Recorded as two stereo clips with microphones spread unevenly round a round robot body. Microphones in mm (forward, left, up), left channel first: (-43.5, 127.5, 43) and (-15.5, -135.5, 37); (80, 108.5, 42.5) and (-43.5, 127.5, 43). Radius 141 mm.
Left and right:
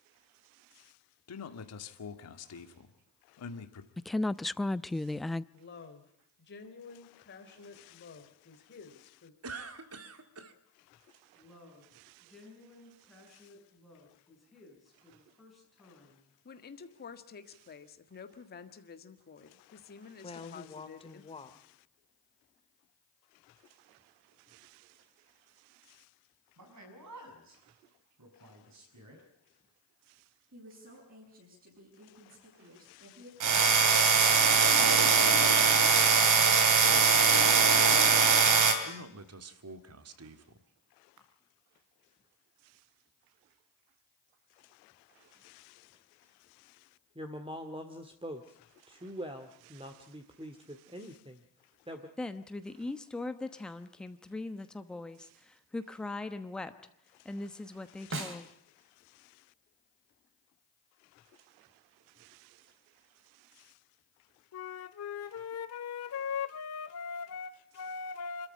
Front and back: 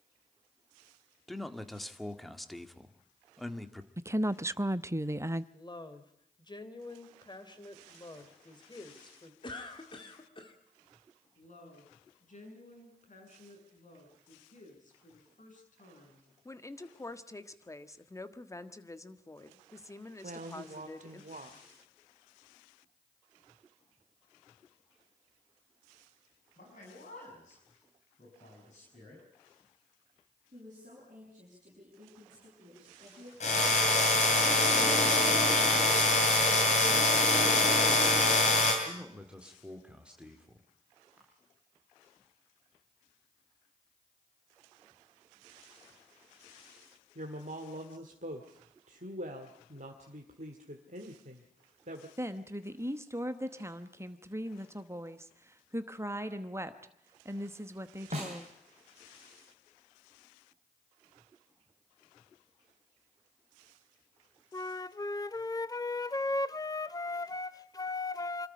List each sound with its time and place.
1.3 s a man speaking: 80° left, 1.9 m
4.0 s a woman speaking: 170° right, 0.5 m
5.5 s a woman speaking: 45° left, 3 m
9.4 s a cough: 65° right, 2.0 m
11.4 s a woman speaking: 5° left, 7.5 m
16.4 s a woman speaking: 50° left, 1.7 m
20.2 s a woman speaking: 165° left, 2 m
26.6 s a man speaking: 55° right, 6 m
30.5 s a woman speaking: 130° right, 6.5 m
33.4 s a drill: 65° right, 2.5 m
38.8 s a man speaking: 105° right, 1.7 m
41.2 s a camera shutter: 105° right, 2.5 m
47.1 s a woman speaking: 155° right, 1.6 m
52.2 s a woman speaking: straight behind, 1.1 m
58.1 s a snare drum: 125° right, 2.5 m
64.5 s a flute: 55° left, 0.8 m